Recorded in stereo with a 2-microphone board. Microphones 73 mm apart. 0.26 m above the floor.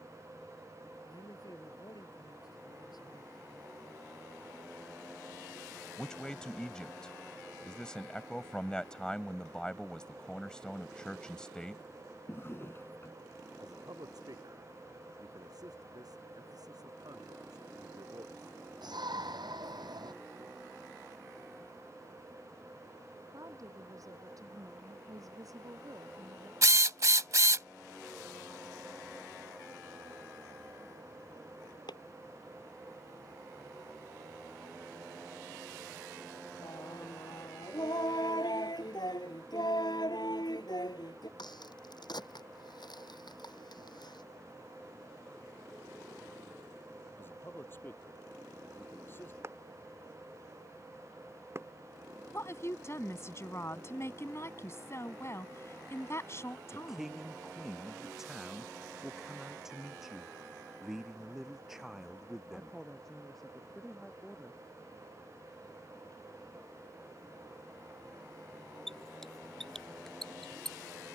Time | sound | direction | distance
1.1 | a man speaking | 65° left (ahead or behind) | ?
6.0 | a man speaking | 10° left (ahead or behind) | ?
12.3 | a drawer | 35° left (ahead or behind) | ?
13.6 | a man speaking | 60° right (ahead or behind) | ?
18.8 | a shout | 75° right (ahead or behind) | ?
23.3 | a woman speaking | 55° right (ahead or behind) | ?
26.6 | a drill | 45° right (ahead or behind) | ?
31.9 | a clap | 80° left | ?
36.6 | singing | 70° left (ahead or behind) | ?
41.4 | a crack | 75° left (ahead or behind) | ?
47.2 | a man speaking | 30° left (ahead or behind) | ?
49.4 | a clap | 35° right (ahead or behind) | ?
52.3 | a woman speaking | 40° left (ahead or behind) | ?
56.7 | a man speaking | 5° right (ahead or behind) | ?
62.5 | a woman speaking | centre (ahead or behind) | ?
68.9 | a squeak | 5° left (ahead or behind) | ?